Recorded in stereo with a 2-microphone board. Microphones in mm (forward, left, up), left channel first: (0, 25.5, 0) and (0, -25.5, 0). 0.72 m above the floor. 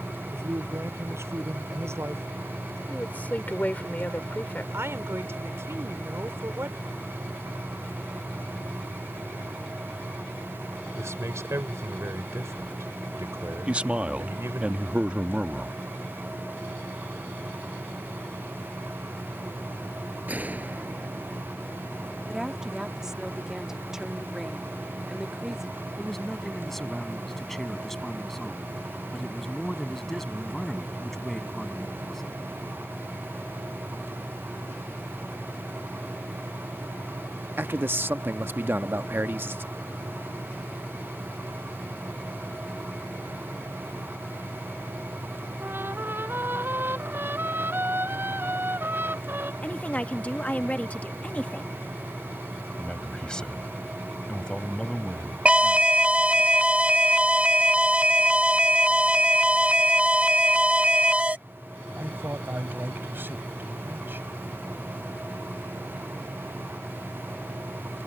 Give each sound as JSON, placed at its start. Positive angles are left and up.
{"t": 0.3, "sound": "a man speaking", "side_deg": -60}
{"t": 2.9, "sound": "a woman speaking", "side_deg": 35}
{"t": 4.7, "sound": "a woman speaking", "side_deg": -65}
{"t": 10.9, "sound": "a man speaking", "side_deg": -70}
{"t": 13.7, "sound": "a man speaking", "side_deg": -25}
{"t": 20.3, "sound": "a gunshot", "side_deg": -35}
{"t": 22.3, "sound": "a woman speaking", "side_deg": -10}
{"t": 26.0, "sound": "a man speaking", "side_deg": 5}
{"t": 37.6, "sound": "a man speaking", "side_deg": -50}
{"t": 45.6, "sound": "a trumpet", "side_deg": -45}
{"t": 49.6, "sound": "a woman speaking", "side_deg": 30}
{"t": 52.8, "sound": "a man speaking", "side_deg": 15}
{"t": 55.5, "sound": "an alarm", "side_deg": -25}
{"t": 62.0, "sound": "a man speaking", "side_deg": -45}